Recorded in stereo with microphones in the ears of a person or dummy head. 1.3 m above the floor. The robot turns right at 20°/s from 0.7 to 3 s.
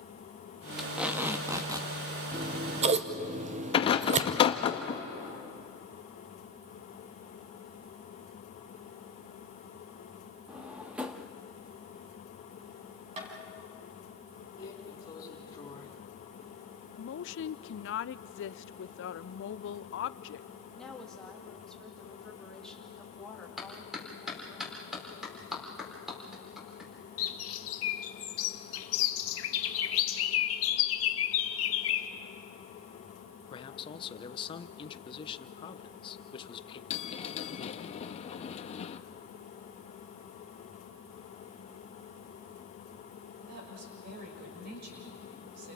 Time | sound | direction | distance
0.8 | tape being pulled | 5° left (ahead or behind) | 1.3 m
2.3 | scissors | 20° right (ahead or behind) | 0.8 m
3.7 | a rattle | 35° left (ahead or behind) | 0.8 m
10.5 | a drawer | 10° right (ahead or behind) | 1.0 m
13.2 | tapping | 40° right (ahead or behind) | 5 m
14.6 | a drawer | 20° left (ahead or behind) | 4 m
17.0 | a woman speaking | 65° left (ahead or behind) | 0.6 m
20.8 | a woman speaking | 10° left (ahead or behind) | 2.5 m
23.6 | a clap | 5° left (ahead or behind) | 4 m
27.2 | a bird | 75° left (ahead or behind) | 1.3 m
33.5 | a man speaking | 25° left (ahead or behind) | 1.1 m
36.9 | a bell | 30° left (ahead or behind) | 0.9 m
43.4 | a woman speaking | 50° right (ahead or behind) | 6.5 m